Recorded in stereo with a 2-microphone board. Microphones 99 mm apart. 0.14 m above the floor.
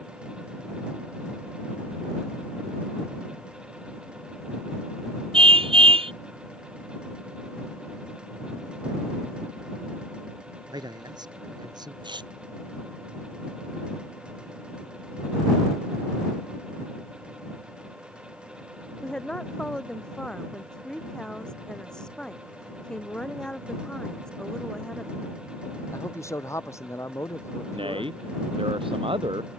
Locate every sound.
5.3 s a car horn: 70° right (ahead or behind)
10.7 s a man speaking: 45° right (ahead or behind)
12.0 s tearing paper: 50° right (ahead or behind)
19.0 s a woman speaking: 5° left (ahead or behind)
25.9 s a man speaking: 30° left (ahead or behind)
27.7 s a man speaking: 65° right (ahead or behind)